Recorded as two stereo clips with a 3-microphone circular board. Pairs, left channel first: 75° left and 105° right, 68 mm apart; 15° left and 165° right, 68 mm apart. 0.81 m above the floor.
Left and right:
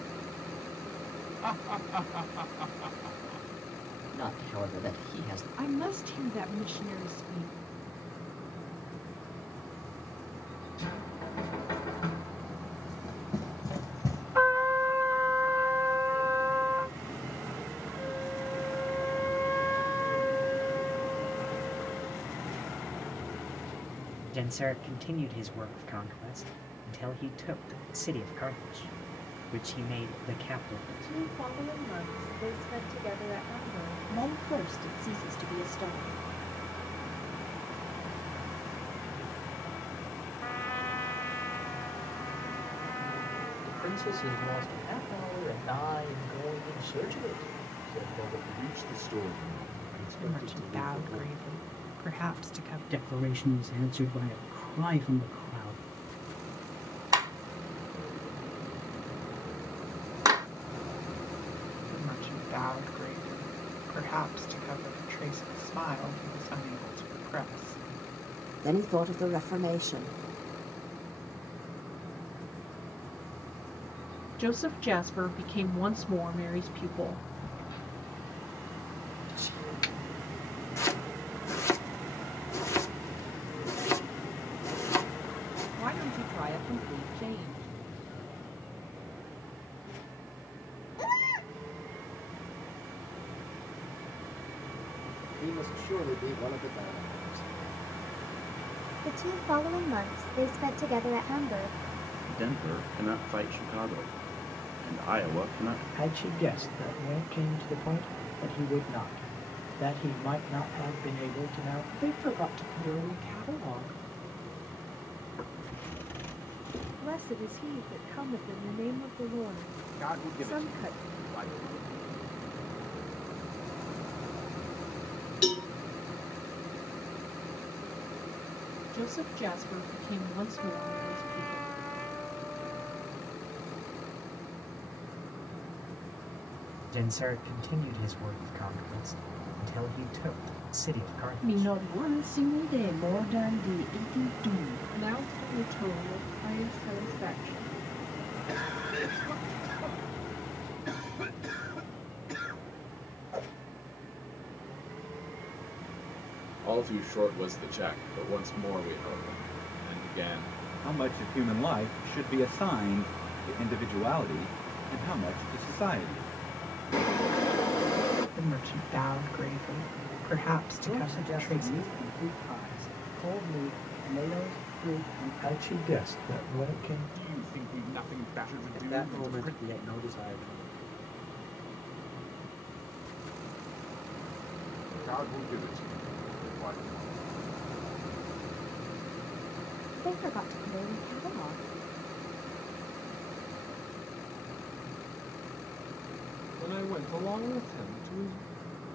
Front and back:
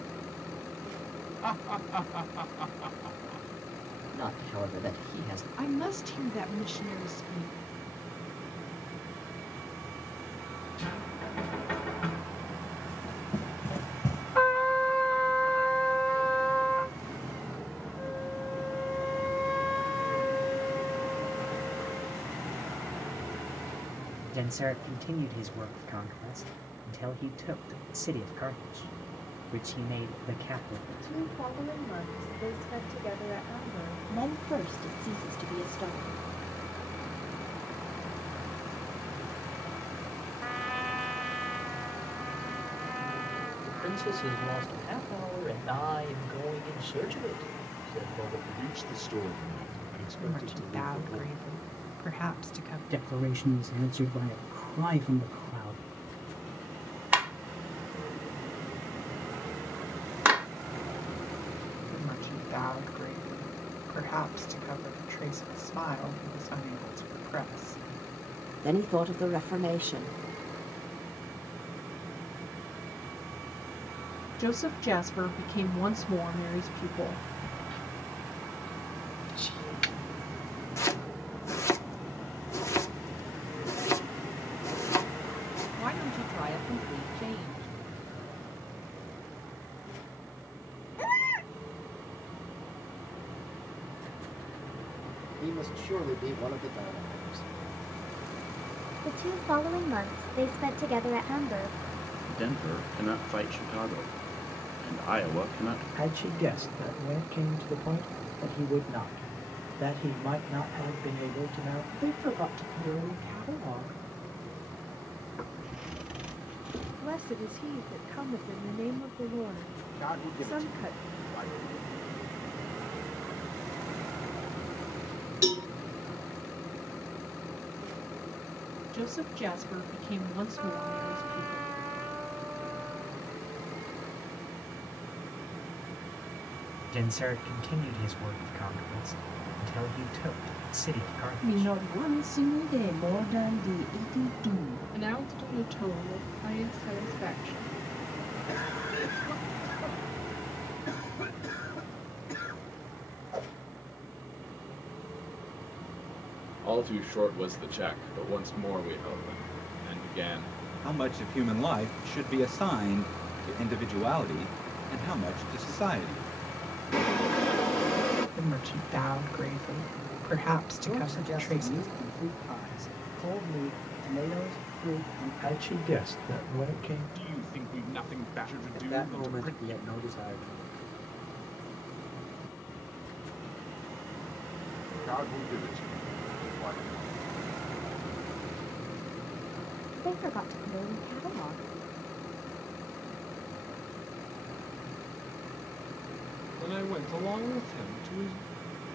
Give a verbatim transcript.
Not, however, that he has... I must hear that missionary speak. Genseric continued his work of conquest until he took the city of Carthage, which he made the capital. The two following months they spent together at Hamburg. Then first it ceases to be a star. The princess has lost a half hour, and I am going in search of it, said Philip. Reach the store. The merchant bowed gravely, perhaps to come. Declaration was answered by a cry from the crowd. The merchant bowed gravely, perhaps to cover the trace of a smile he was unable to repress. Then he thought of the Reformation. Joseph Jasper became once more Mary's pupil. Why don't you try a complete change? He must surely be one of the dynamos. The two following months they spent together at Hamburg. Denver cannot fight Chicago, and Iowa cannot. Had she guessed that when it came to the point that he would not, that he might not have been able to marry? They forgot to clear away catalog. Blessed is he that cometh in the name of the Lord. God will give Some it to cut. you, replied the monk. Joseph Jasper became once more Mary's pupil. Genseric continued his work of conquest until he took the city of Carthage. Not one single day more than the eighty-two, announced in a tone of pious satisfaction. All too short was the check, but once more we held them, and again. How much of human life should be assigned to individuality, and how much to society? The merchant bowed gravely, perhaps to George cover the trace. Meat and fruit pies, cold meat, tomatoes, fruit, and... Had she guessed that when it came... Do you think we've nothing better to do? At that moment, he had no desire to look. God will give it to you, replied the monk. They forgot to clear away catalog. Then I went along with him to his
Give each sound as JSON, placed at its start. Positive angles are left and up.
{"t": 1.4, "sound": "laughter", "azimuth_deg": -35, "distance_m": 1.1}
{"t": 4.1, "sound": "a man speaking", "azimuth_deg": 140, "distance_m": 1.5}
{"t": 5.6, "sound": "a woman speaking", "azimuth_deg": -60, "distance_m": 0.7}
{"t": 10.8, "sound": "knocking", "azimuth_deg": 95, "distance_m": 1.8}
{"t": 12.9, "sound": "running footsteps", "azimuth_deg": 85, "distance_m": 1.5}
{"t": 14.3, "sound": "a trumpet", "azimuth_deg": -55, "distance_m": 1.0}
{"t": 18.0, "sound": "a flute", "azimuth_deg": 110, "distance_m": 1.8}
{"t": 24.3, "sound": "a man speaking", "azimuth_deg": 165, "distance_m": 0.7}
{"t": 30.9, "sound": "a woman speaking", "azimuth_deg": -10, "distance_m": 1.2}
{"t": 34.1, "sound": "a woman speaking", "azimuth_deg": 85, "distance_m": 1.0}
{"t": 40.4, "sound": "a trumpet", "azimuth_deg": 115, "distance_m": 0.6}
{"t": 43.6, "sound": "a man speaking", "azimuth_deg": 100, "distance_m": 1.7}
{"t": 48.5, "sound": "a man speaking", "azimuth_deg": -70, "distance_m": 0.9}
{"t": 50.2, "sound": "a woman speaking", "azimuth_deg": -35, "distance_m": 0.6}
{"t": 52.9, "sound": "a man speaking", "azimuth_deg": 180, "distance_m": 1.3}
{"t": 57.1, "sound": "a clap", "azimuth_deg": -100, "distance_m": 1.2}
{"t": 61.9, "sound": "a woman speaking", "azimuth_deg": 20, "distance_m": 1.3}
{"t": 68.6, "sound": "a woman speaking", "azimuth_deg": -115, "distance_m": 0.7}
{"t": 74.4, "sound": "a woman speaking", "azimuth_deg": 10, "distance_m": 0.8}
{"t": 77.4, "sound": "a crack", "azimuth_deg": 95, "distance_m": 1.8}
{"t": 79.3, "sound": "whispering", "azimuth_deg": -55, "distance_m": 0.7}
{"t": 80.8, "sound": "chopping", "azimuth_deg": 45, "distance_m": 0.8}
{"t": 85.8, "sound": "a woman speaking", "azimuth_deg": -90, "distance_m": 0.5}
{"t": 91.0, "sound": "a baby crying", "azimuth_deg": 80, "distance_m": 0.5}
{"t": 95.4, "sound": "a man speaking", "azimuth_deg": 120, "distance_m": 1.6}
{"t": 99.0, "sound": "a woman speaking", "azimuth_deg": -110, "distance_m": 0.5}
{"t": 102.3, "sound": "a man speaking", "azimuth_deg": -65, "distance_m": 0.7}
{"t": 106.0, "sound": "a man speaking", "azimuth_deg": 140, "distance_m": 1.4}
{"t": 111.9, "sound": "a woman speaking", "azimuth_deg": 165, "distance_m": 1.4}
{"t": 115.4, "sound": "footsteps", "azimuth_deg": 115, "distance_m": 0.9}
{"t": 117.0, "sound": "a woman speaking", "azimuth_deg": -120, "distance_m": 0.5}
{"t": 120.0, "sound": "a man speaking", "azimuth_deg": 5, "distance_m": 0.9}
{"t": 125.4, "sound": "a cowbell", "azimuth_deg": 155, "distance_m": 1.8}
{"t": 128.9, "sound": "a woman speaking", "azimuth_deg": 115, "distance_m": 1.8}
{"t": 130.6, "sound": "a trumpet", "azimuth_deg": 145, "distance_m": 1.8}
{"t": 136.9, "sound": "a man speaking", "azimuth_deg": -90, "distance_m": 1.2}
{"t": 141.4, "sound": "a woman speaking", "azimuth_deg": -160, "distance_m": 1.1}
{"t": 144.9, "sound": "a woman speaking", "azimuth_deg": -80, "distance_m": 1.2}
{"t": 148.5, "sound": "a cough", "azimuth_deg": -15, "distance_m": 0.9}
{"t": 153.3, "sound": "a whoosh", "azimuth_deg": -150, "distance_m": 0.7}
{"t": 156.6, "sound": "a man speaking", "azimuth_deg": -115, "distance_m": 0.9}
{"t": 160.8, "sound": "a man speaking", "azimuth_deg": 100, "distance_m": 0.7}
{"t": 166.9, "sound": "boiling", "azimuth_deg": 95, "distance_m": 2.0}
{"t": 168.4, "sound": "a woman speaking", "azimuth_deg": 105, "distance_m": 1.0}
{"t": 170.9, "sound": "a man speaking", "azimuth_deg": -70, "distance_m": 0.8}
{"t": 175.4, "sound": "a man speaking", "azimuth_deg": 90, "distance_m": 1.2}
{"t": 177.2, "sound": "a man speaking", "azimuth_deg": -65, "distance_m": 0.6}
{"t": 178.7, "sound": "a man speaking", "azimuth_deg": 45, "distance_m": 0.9}
{"t": 185.1, "sound": "a man speaking", "azimuth_deg": 90, "distance_m": 1.1}
{"t": 190.0, "sound": "a woman speaking", "azimuth_deg": 45, "distance_m": 0.6}
{"t": 196.6, "sound": "a man speaking", "azimuth_deg": 105, "distance_m": 0.6}